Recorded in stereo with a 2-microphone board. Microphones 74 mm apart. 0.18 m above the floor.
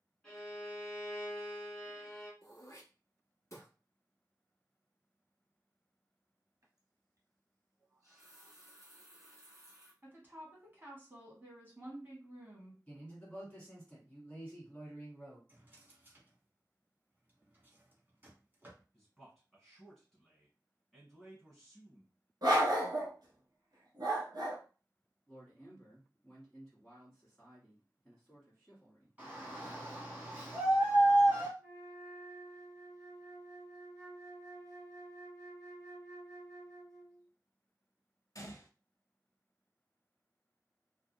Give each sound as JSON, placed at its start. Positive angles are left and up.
{"t": 0.2, "sound": "a violin", "side_deg": 10, "distance_m": 1.9}
{"t": 2.4, "sound": "throat clearing", "side_deg": 40, "distance_m": 0.8}
{"t": 6.6, "sound": "a running tap", "side_deg": -55, "distance_m": 1.6}
{"t": 10.0, "sound": "a woman speaking", "side_deg": -30, "distance_m": 1.1}
{"t": 12.9, "sound": "a man speaking", "side_deg": 15, "distance_m": 1.8}
{"t": 15.5, "sound": "a drawer", "side_deg": -25, "distance_m": 1.0}
{"t": 18.9, "sound": "a man speaking", "side_deg": -5, "distance_m": 1.3}
{"t": 22.4, "sound": "a dog barking", "side_deg": -65, "distance_m": 1.1}
{"t": 25.3, "sound": "a man speaking", "side_deg": 5, "distance_m": 1.3}
{"t": 29.2, "sound": "a shout", "side_deg": -25, "distance_m": 1.1}
{"t": 31.6, "sound": "a flute", "side_deg": -40, "distance_m": 2.0}
{"t": 38.4, "sound": "a gunshot", "side_deg": 50, "distance_m": 0.7}